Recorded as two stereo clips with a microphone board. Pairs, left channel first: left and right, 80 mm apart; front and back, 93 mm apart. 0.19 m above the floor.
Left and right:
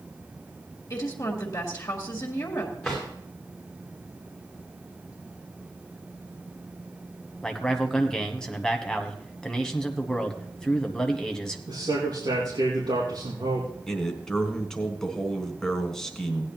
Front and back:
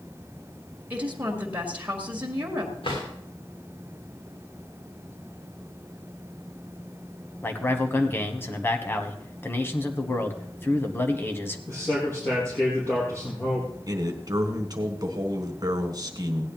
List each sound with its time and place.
0.9 s a woman speaking: 115° left, 2.0 m
2.8 s a drawer: 10° left, 8.5 m
7.4 s a man speaking: 20° left, 1.3 m
11.7 s a man speaking: 65° right, 4.5 m
13.9 s a man speaking: 170° left, 1.6 m